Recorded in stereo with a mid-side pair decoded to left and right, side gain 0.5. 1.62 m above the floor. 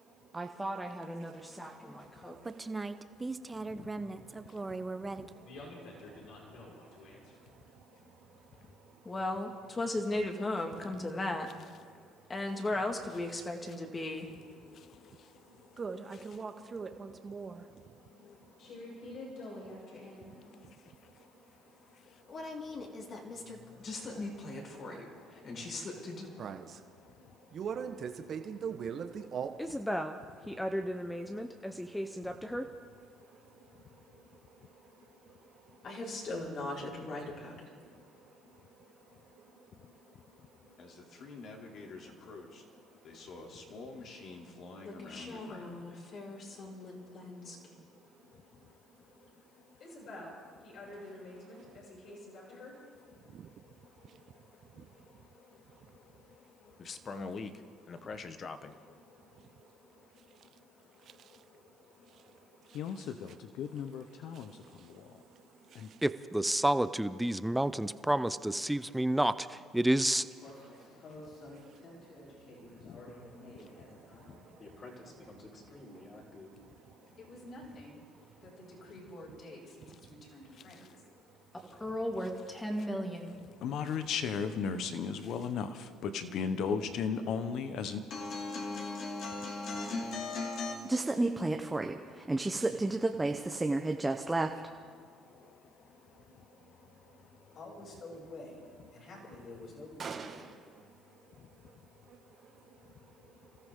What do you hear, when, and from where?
0.3 s a woman speaking: 25° right, 0.7 m; by 2.4 s 15° left, 2.5 m
2.5 s a woman speaking: 20° right, 1.0 m
5.4 s a man speaking: 70° left, 5 m
9.1 s a woman speaking: 25° left, 2 m
15.8 s a woman speaking: 30° right, 1.7 m
18.6 s a woman speaking: 65° left, 7 m
22.3 s a woman speaking: 45° left, 3 m
23.8 s a woman speaking: 45° left, 4.5 m
26.4 s a man speaking: 50° right, 1.2 m
29.6 s a woman speaking: 5° left, 0.8 m
35.8 s a woman speaking: 55° left, 5 m
40.8 s a man speaking: 60° left, 3 m
44.8 s a woman speaking: 50° left, 5.5 m
49.8 s a woman speaking: 70° left, 7 m
56.8 s a man speaking: 40° left, 1.2 m
62.7 s a man speaking: 70° left, 0.8 m
66.0 s a man speaking: 5° right, 0.6 m
70.3 s a man speaking: 60° left, 8.5 m
74.6 s a man speaking: 45° left, 5 m
77.2 s a woman speaking: 50° left, 7 m
81.5 s a woman speaking: 10° left, 3 m
83.6 s a man speaking: 65° left, 1.2 m
88.1 s a guitar: 55° left, 3 m
90.8 s a woman speaking: 15° right, 0.8 m
97.5 s a man speaking: 50° left, 7 m
100.0 s a gunshot: 40° right, 2 m